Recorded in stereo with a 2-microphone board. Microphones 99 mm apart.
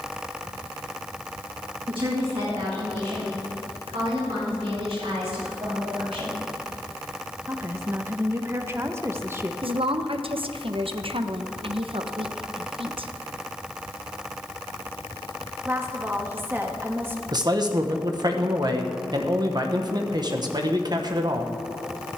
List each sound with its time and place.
1.9 s a woman speaking: 55° right (ahead or behind), 1.8 m; by 6.4 s 80° right, 7.5 m
7.5 s a woman speaking: 25° right (ahead or behind), 1.0 m
9.6 s a woman speaking: 70° right (ahead or behind), 0.8 m
15.7 s a woman speaking: 20° right (ahead or behind), 1.7 m
17.3 s a man speaking: 45° right (ahead or behind), 1.1 m